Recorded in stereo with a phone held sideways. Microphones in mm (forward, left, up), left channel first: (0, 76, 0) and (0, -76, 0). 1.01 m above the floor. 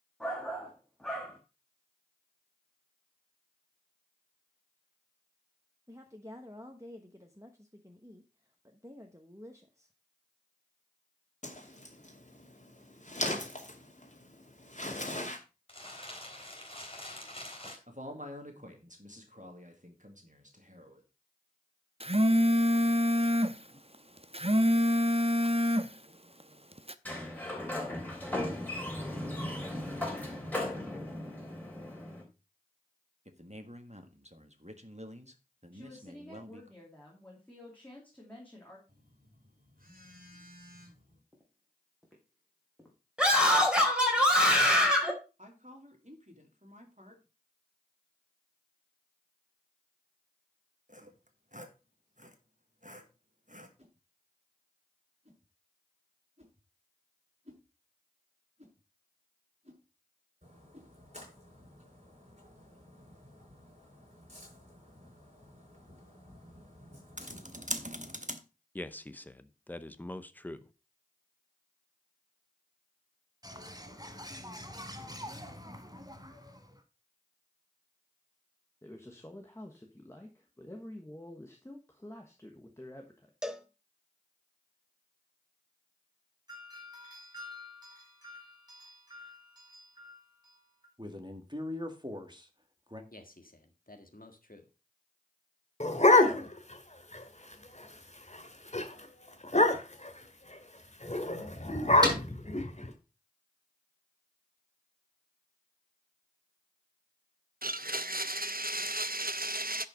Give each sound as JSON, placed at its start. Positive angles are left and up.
{"t": 0.2, "sound": "a shout", "side_deg": 5, "distance_m": 1.6}
{"t": 5.9, "sound": "a woman speaking", "side_deg": -20, "distance_m": 1.0}
{"t": 11.4, "sound": "a whoosh", "side_deg": 55, "distance_m": 2.5}
{"t": 15.7, "sound": "crumpling", "side_deg": 40, "distance_m": 3.5}
{"t": 17.9, "sound": "a man speaking", "side_deg": -55, "distance_m": 2.0}
{"t": 22.0, "sound": "a phone buzzing", "side_deg": -40, "distance_m": 0.6}
{"t": 27.1, "sound": "a sliding door", "side_deg": 10, "distance_m": 3.5}
{"t": 33.2, "sound": "a man speaking", "side_deg": -50, "distance_m": 1.5}
{"t": 35.7, "sound": "a woman speaking", "side_deg": 10, "distance_m": 2.5}
{"t": 38.9, "sound": "a phone buzzing", "side_deg": -70, "distance_m": 3.0}
{"t": 41.3, "sound": "footsteps", "side_deg": -10, "distance_m": 3.5}
{"t": 43.2, "sound": "a scream", "side_deg": -5, "distance_m": 4.0}
{"t": 45.4, "sound": "a woman speaking", "side_deg": -50, "distance_m": 2.5}
{"t": 50.9, "sound": "sawing", "side_deg": -55, "distance_m": 1.5}
{"t": 53.8, "sound": "a whoosh", "side_deg": -45, "distance_m": 6.0}
{"t": 60.4, "sound": "a splash", "side_deg": -50, "distance_m": 6.0}
{"t": 67.2, "sound": "typing on a keyboard", "side_deg": -55, "distance_m": 1.0}
{"t": 68.8, "sound": "a man speaking", "side_deg": 10, "distance_m": 0.8}
{"t": 73.4, "sound": "a bird", "side_deg": -25, "distance_m": 1.2}
{"t": 78.8, "sound": "a man speaking", "side_deg": 20, "distance_m": 1.3}
{"t": 83.4, "sound": "a cowbell", "side_deg": -5, "distance_m": 1.0}
{"t": 86.5, "sound": "a doorbell", "side_deg": -25, "distance_m": 4.5}
{"t": 91.0, "sound": "a man speaking", "side_deg": -30, "distance_m": 1.8}
{"t": 93.1, "sound": "a man speaking", "side_deg": 70, "distance_m": 1.6}
{"t": 95.8, "sound": "a dog barking", "side_deg": 50, "distance_m": 1.5}
{"t": 102.0, "sound": "a snare drum", "side_deg": -25, "distance_m": 6.0}
{"t": 107.6, "sound": "a blender", "side_deg": -75, "distance_m": 0.6}